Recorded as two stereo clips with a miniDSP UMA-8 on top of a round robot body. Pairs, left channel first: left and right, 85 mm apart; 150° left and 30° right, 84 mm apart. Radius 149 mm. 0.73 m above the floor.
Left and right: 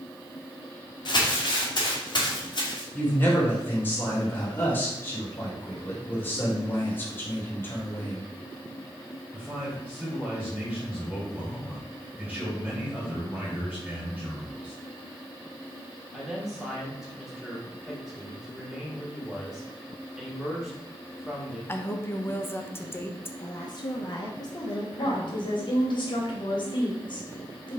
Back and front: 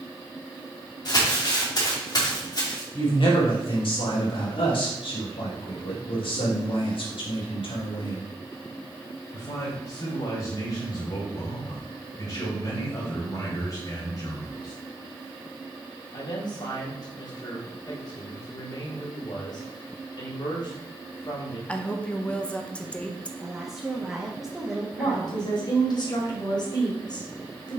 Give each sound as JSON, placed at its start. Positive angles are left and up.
{"t": 1.1, "sound": "crumpling", "azimuth_deg": 115, "distance_m": 2.0}
{"t": 2.9, "sound": "a man speaking", "azimuth_deg": 155, "distance_m": 2.5}
{"t": 9.3, "sound": "a man speaking", "azimuth_deg": -170, "distance_m": 2.5}
{"t": 16.1, "sound": "a man speaking", "azimuth_deg": -175, "distance_m": 2.5}
{"t": 21.7, "sound": "a woman speaking", "azimuth_deg": 90, "distance_m": 1.0}
{"t": 23.4, "sound": "a woman speaking", "azimuth_deg": 55, "distance_m": 1.0}
{"t": 25.0, "sound": "a woman speaking", "azimuth_deg": 115, "distance_m": 2.5}